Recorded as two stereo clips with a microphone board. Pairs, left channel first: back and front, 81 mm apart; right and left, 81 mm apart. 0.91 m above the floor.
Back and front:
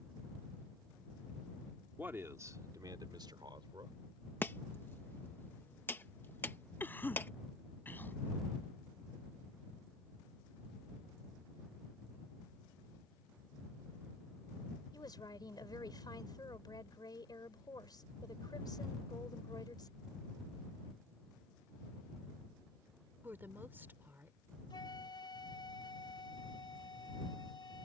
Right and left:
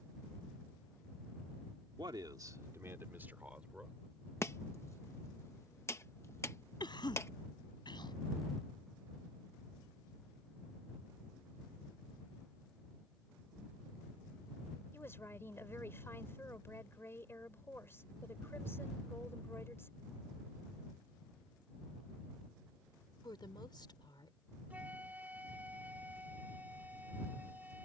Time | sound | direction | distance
2.0 | a man speaking | 65° left | ?
4.4 | chopping | 125° right | ?
6.8 | a cough | 115° right | ?
14.9 | a woman speaking | 150° right | ?
23.2 | a woman speaking | 65° right | ?
24.7 | a flute | 160° left | ?